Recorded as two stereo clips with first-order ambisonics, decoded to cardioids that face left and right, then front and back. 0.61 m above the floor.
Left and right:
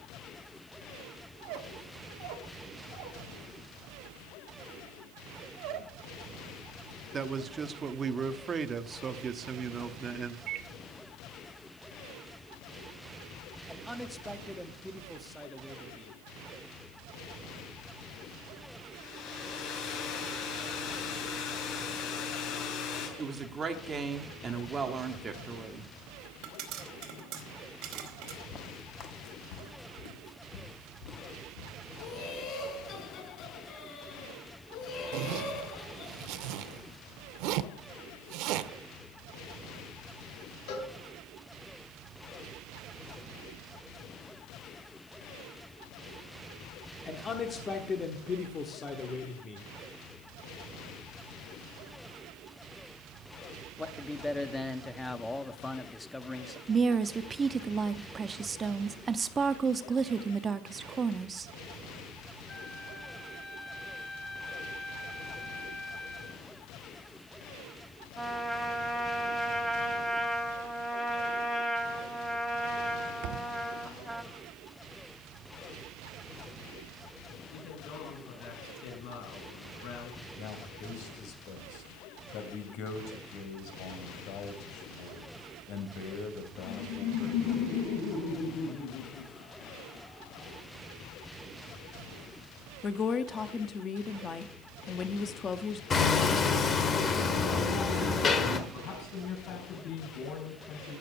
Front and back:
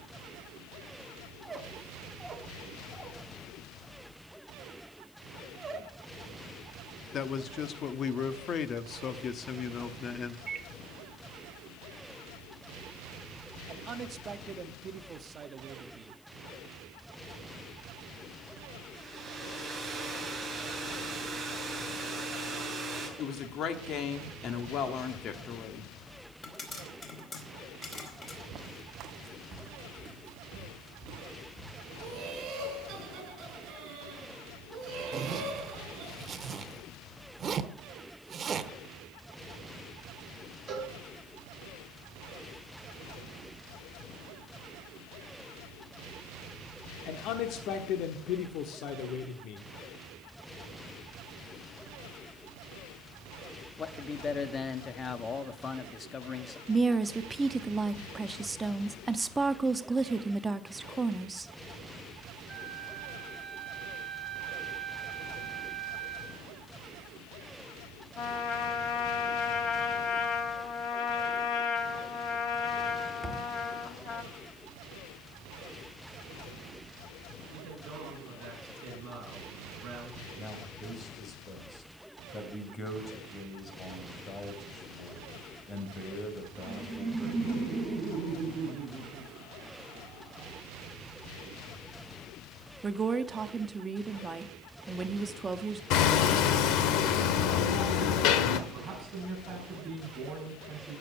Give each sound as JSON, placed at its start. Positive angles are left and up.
{"t": 1.4, "sound": "a squeak", "azimuth_deg": -100, "distance_m": 1.1}
{"t": 7.1, "sound": "a man speaking", "azimuth_deg": -40, "distance_m": 0.8}
{"t": 10.5, "sound": "a microwave", "azimuth_deg": -115, "distance_m": 0.8}
{"t": 13.7, "sound": "a man speaking", "azimuth_deg": -175, "distance_m": 0.7}
{"t": 18.9, "sound": "a hair dryer", "azimuth_deg": 95, "distance_m": 6.0}
{"t": 23.2, "sound": "a woman speaking", "azimuth_deg": -30, "distance_m": 1.4}
{"t": 26.4, "sound": "a pop", "azimuth_deg": -65, "distance_m": 3.0}
{"t": 28.5, "sound": "footsteps", "azimuth_deg": 140, "distance_m": 1.5}
{"t": 31.9, "sound": "laughter", "azimuth_deg": 140, "distance_m": 6.0}
{"t": 35.1, "sound": "a zipper", "azimuth_deg": -115, "distance_m": 0.8}
{"t": 40.7, "sound": "a cowbell", "azimuth_deg": 105, "distance_m": 1.9}
{"t": 47.0, "sound": "a man speaking", "azimuth_deg": 25, "distance_m": 1.2}
{"t": 53.8, "sound": "a man speaking", "azimuth_deg": 15, "distance_m": 0.6}
{"t": 56.7, "sound": "a woman speaking", "azimuth_deg": -120, "distance_m": 0.5}
{"t": 62.5, "sound": "a flute", "azimuth_deg": 145, "distance_m": 1.3}
{"t": 68.2, "sound": "a trumpet", "azimuth_deg": 5, "distance_m": 1.5}
{"t": 73.2, "sound": "a thud", "azimuth_deg": -100, "distance_m": 1.6}
{"t": 77.5, "sound": "a man speaking", "azimuth_deg": 115, "distance_m": 5.0}
{"t": 80.4, "sound": "a man speaking", "azimuth_deg": 65, "distance_m": 2.5}
{"t": 86.6, "sound": "laughter", "azimuth_deg": 100, "distance_m": 8.5}
{"t": 92.8, "sound": "a woman speaking", "azimuth_deg": 125, "distance_m": 0.7}
{"t": 95.9, "sound": "hammering", "azimuth_deg": 25, "distance_m": 1.2}
{"t": 98.7, "sound": "a man speaking", "azimuth_deg": 110, "distance_m": 6.0}